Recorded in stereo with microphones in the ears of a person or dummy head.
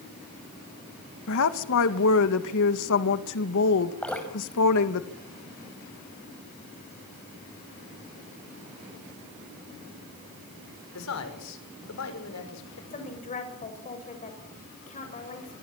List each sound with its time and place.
1.3 s a woman speaking: 70° left (ahead or behind), 2 m
4.0 s dripping: 5° left (ahead or behind), 5 m
10.9 s a man speaking: 85° left, 6 m
12.9 s a woman speaking: 30° left (ahead or behind), 7.5 m